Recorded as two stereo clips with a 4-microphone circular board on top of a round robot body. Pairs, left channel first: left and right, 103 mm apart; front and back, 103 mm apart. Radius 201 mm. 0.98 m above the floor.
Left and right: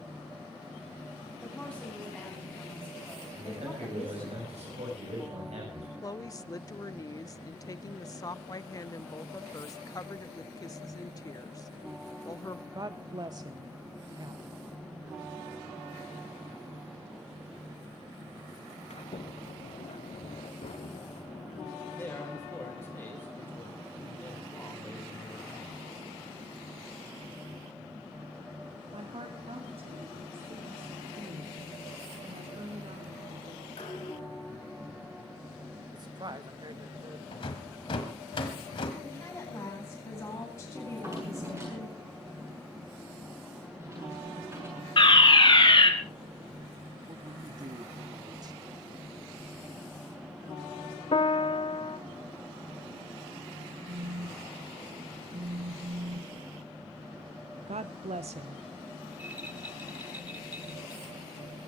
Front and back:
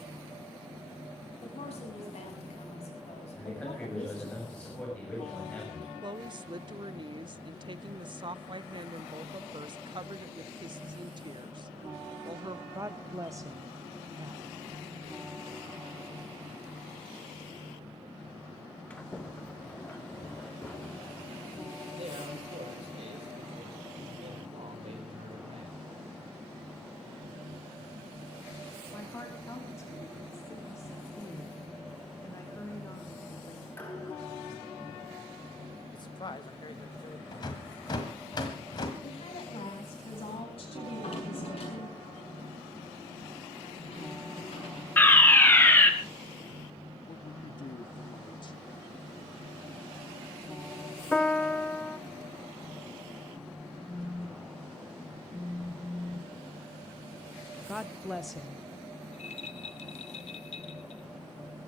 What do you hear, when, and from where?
1.4 s a woman speaking: 10° left, 8 m
3.4 s a man speaking: 80° right, 8 m
6.0 s a woman speaking: 140° left, 0.8 m
12.7 s a woman speaking: 130° right, 1.0 m
18.9 s a sliding door: 75° left, 1.9 m
21.9 s a man speaking: 160° left, 5 m
28.9 s a woman speaking: 60° right, 3.5 m
33.8 s dishes clattering: 70° left, 8.5 m
35.9 s a man speaking: 45° right, 2 m
37.3 s a rattle: 50° left, 1.4 m
39.0 s a woman speaking: 30° left, 9.5 m
40.9 s a drawer: 25° right, 8 m
45.0 s a fire alarm: 65° left, 2.5 m
47.1 s a man speaking: 40° right, 1.1 m
51.1 s a piano: 80° left, 1.1 m
53.9 s a phone buzzing: 75° right, 1.1 m
57.7 s a woman speaking: 90° right, 0.7 m
59.0 s a rattle: 15° right, 1.2 m